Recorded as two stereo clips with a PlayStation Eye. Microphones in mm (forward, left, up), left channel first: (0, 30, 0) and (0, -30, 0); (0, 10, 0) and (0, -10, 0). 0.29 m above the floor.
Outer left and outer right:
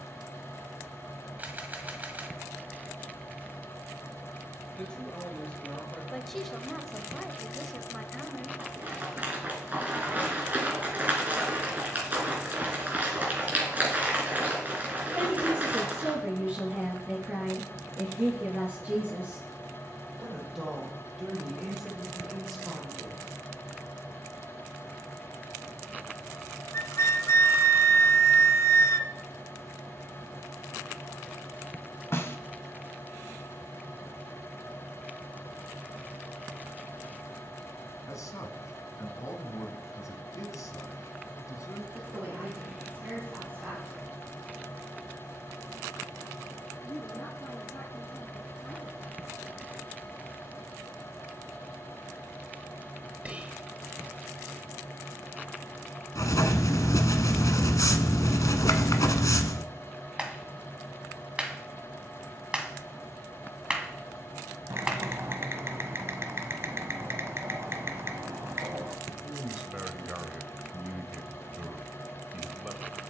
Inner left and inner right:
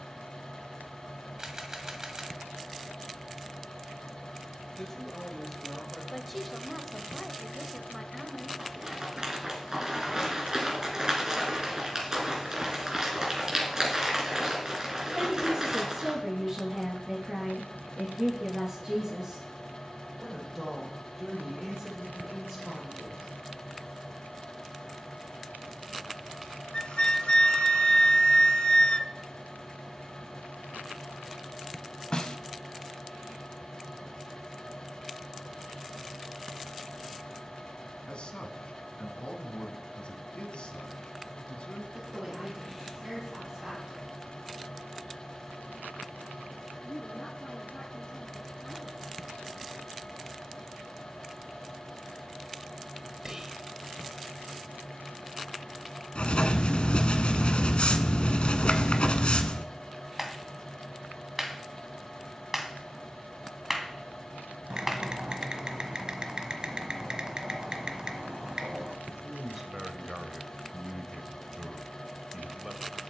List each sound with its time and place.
1.4 s a camera shutter: 30° right (ahead or behind), 1.7 m
4.7 s a man speaking: 15° left (ahead or behind), 4.5 m
6.1 s a woman speaking: 5° left (ahead or behind), 1.1 m
8.6 s a rattle: 30° right (ahead or behind), 3.5 m
15.1 s a woman speaking: 20° right (ahead or behind), 5 m
20.2 s a woman speaking: 10° right (ahead or behind), 9.5 m
26.7 s a flute: 55° left (ahead or behind), 0.9 m
32.1 s a snare drum: 45° left (ahead or behind), 1.2 m
38.1 s a man speaking: 65° left (ahead or behind), 2 m
41.9 s a woman speaking: 35° right (ahead or behind), 9.5 m
46.8 s a woman speaking: 50° left (ahead or behind), 4 m
53.2 s whispering: 25° right (ahead or behind), 0.9 m
56.1 s writing: 65° left (ahead or behind), 1.0 m
60.2 s a clap: 20° right (ahead or behind), 2.0 m
64.7 s typing on a keyboard: 45° right (ahead or behind), 1.3 m
69.1 s a man speaking: 15° right (ahead or behind), 1.1 m